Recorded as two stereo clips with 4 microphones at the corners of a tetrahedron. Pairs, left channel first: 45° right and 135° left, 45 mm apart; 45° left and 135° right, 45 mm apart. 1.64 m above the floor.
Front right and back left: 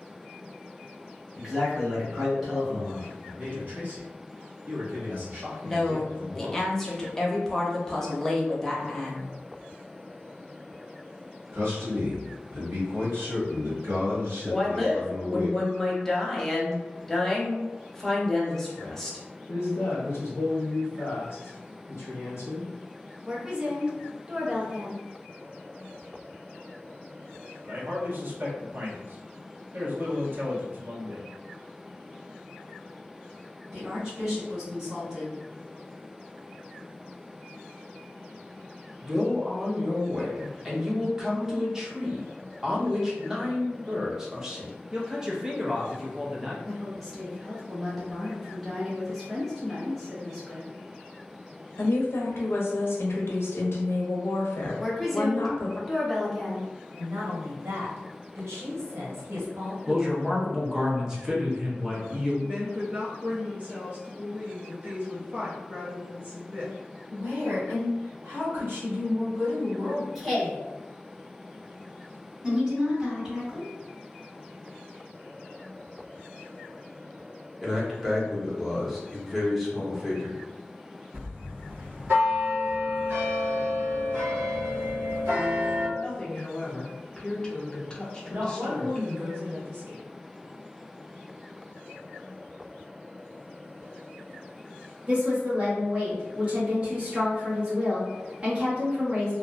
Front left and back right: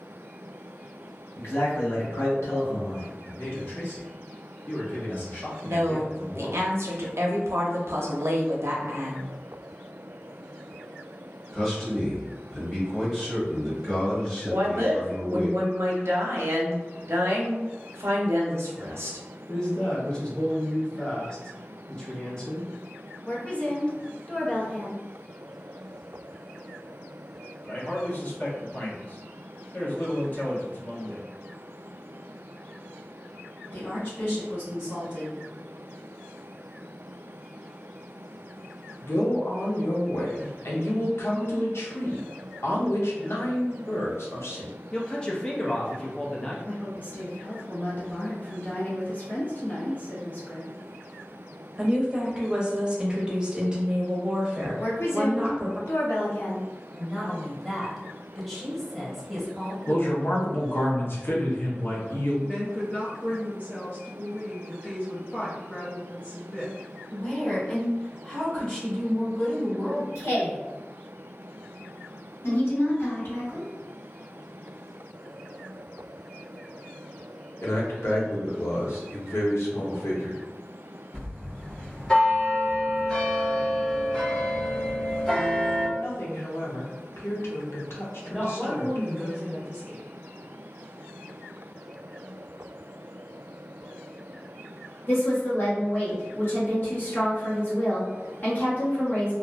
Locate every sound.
1.4 s a man speaking: 55° left, 1.7 m
3.2 s a man speaking: 85° left, 1.2 m
5.6 s a woman speaking: 125° right, 0.6 m
11.5 s a man speaking: 120° left, 1.3 m
14.5 s a woman speaking: 125° right, 0.7 m
19.5 s a man speaking: 25° right, 0.9 m
23.2 s a woman speaking: 80° left, 0.6 m
27.6 s a man speaking: 95° left, 0.9 m
33.7 s a woman speaking: 65° left, 0.8 m
39.0 s a man speaking: 55° left, 0.7 m
44.9 s a man speaking: 80° left, 0.5 m
46.6 s a woman speaking: 40° left, 0.6 m
51.8 s a woman speaking: 65° right, 0.6 m
54.8 s a woman speaking: 45° left, 0.7 m
57.0 s a woman speaking: 130° left, 1.0 m
59.9 s a man speaking: 60° left, 0.7 m
62.4 s a woman speaking: 85° left, 0.7 m
67.1 s a woman speaking: 100° left, 1.5 m
70.2 s a woman speaking: 50° left, 1.4 m
72.4 s a woman speaking: 60° left, 1.7 m
77.6 s a man speaking: 50° left, 0.9 m
81.1 s a bell: 110° left, 1.1 m
86.0 s a woman speaking: 25° left, 0.7 m
88.2 s a woman speaking: 140° left, 0.8 m
95.1 s a woman speaking: 75° left, 1.1 m